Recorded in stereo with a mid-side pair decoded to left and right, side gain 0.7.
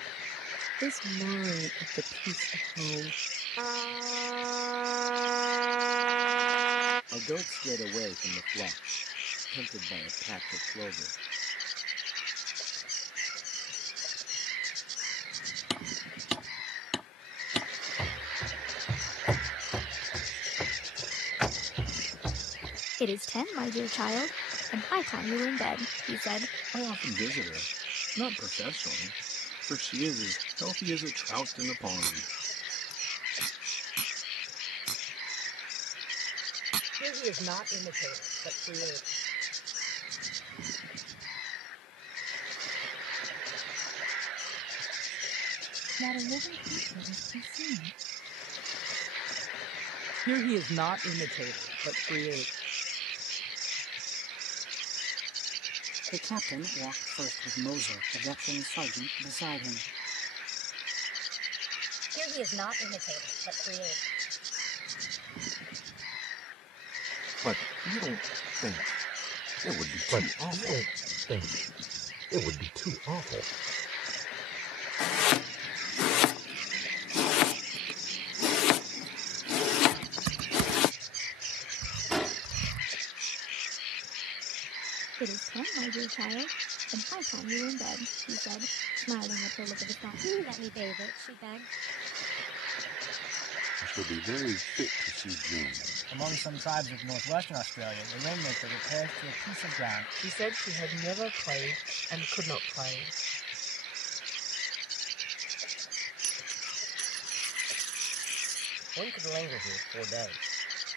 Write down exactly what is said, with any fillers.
is mine of the peace of home. A goat slid away from the flock, tempted by a patch of clover. "It is ten, my dear child, and high time you were in bed," he said. I often visit her, not professionally, for she is as healthy as a trout in the pond. Here he is not imitated, but created. Not a living creature is to be seen. Here he is not imitated, but created. The captain walked first with Moser, the veteran sergeant, beside him. Here he is not imitated, but created. But you don't think it would be too but awful? You don't think it would be too awful? "It is ten, my dear child, and high time you were in bed," he said, smiling at her look of astonished. "Do let me bathe it," she begged. "I shall be very fit to see Jane." Among some tribes of northwestern Australia, the rainmaker repairs to a piece of ground. She said she had never played and could not play. One could linger here for days.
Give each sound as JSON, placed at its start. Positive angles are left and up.
{"t": 0.8, "sound": "a woman speaking", "azimuth_deg": -30}
{"t": 3.6, "sound": "a trumpet", "azimuth_deg": -35}
{"t": 7.1, "sound": "a man speaking", "azimuth_deg": 0}
{"t": 15.7, "sound": "hammering", "azimuth_deg": 10}
{"t": 18.0, "sound": "running footsteps", "azimuth_deg": -10}
{"t": 23.0, "sound": "a woman speaking", "azimuth_deg": 30}
{"t": 26.7, "sound": "a man speaking", "azimuth_deg": -20}
{"t": 32.0, "sound": "a clink", "azimuth_deg": -40}
{"t": 37.0, "sound": "a woman speaking", "azimuth_deg": -65}
{"t": 46.0, "sound": "a woman speaking", "azimuth_deg": -60}
{"t": 50.3, "sound": "a woman speaking", "azimuth_deg": -60}
{"t": 56.1, "sound": "a man speaking", "azimuth_deg": -40}
{"t": 62.2, "sound": "a woman speaking", "azimuth_deg": -40}
{"t": 67.4, "sound": "a man speaking", "azimuth_deg": 0}
{"t": 70.1, "sound": "a man speaking", "azimuth_deg": -35}
{"t": 75.0, "sound": "chopping", "azimuth_deg": 55}
{"t": 79.9, "sound": "typing on a keyboard", "azimuth_deg": -65}
{"t": 82.1, "sound": "an explosion", "azimuth_deg": -10}
{"t": 85.2, "sound": "a woman speaking", "azimuth_deg": -60}
{"t": 90.2, "sound": "a woman speaking", "azimuth_deg": -60}
{"t": 93.8, "sound": "a man speaking", "azimuth_deg": -25}
{"t": 96.1, "sound": "a man speaking", "azimuth_deg": -50}
{"t": 100.2, "sound": "a woman speaking", "azimuth_deg": -25}
{"t": 106.2, "sound": "a dropped coin", "azimuth_deg": -55}
{"t": 109.0, "sound": "a man speaking", "azimuth_deg": -60}